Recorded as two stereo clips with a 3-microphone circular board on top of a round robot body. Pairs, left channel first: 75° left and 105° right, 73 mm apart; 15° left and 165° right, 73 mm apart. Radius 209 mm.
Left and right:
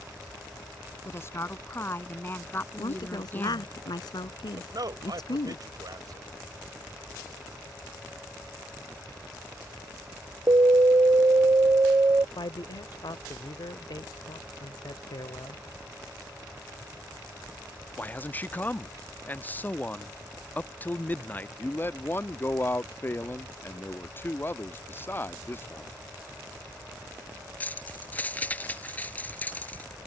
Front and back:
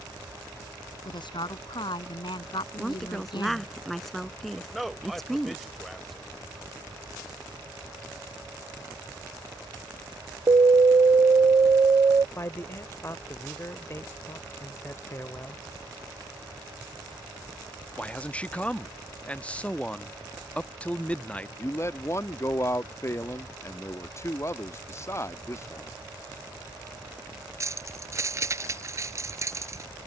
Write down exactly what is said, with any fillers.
With a startled cry, the man dropped the One of the girls again. laughed at my swell pace no, and screamed. By the end of the river, they stopped and said farewell. Why hasn't she come? And so on, up till midnight. You let one go out, Phelan, and there were two others besides this one.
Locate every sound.
1.1 s a woman speaking: 20° left; by 3.7 s 10° left
2.8 s a woman speaking: 100° left
4.6 s a man speaking: 75° right
10.5 s an alarm: 140° right
12.3 s a man speaking: 65° left
18.0 s a man speaking: 60° left
21.6 s a man speaking: 35° left
27.6 s keys jangling: 145° left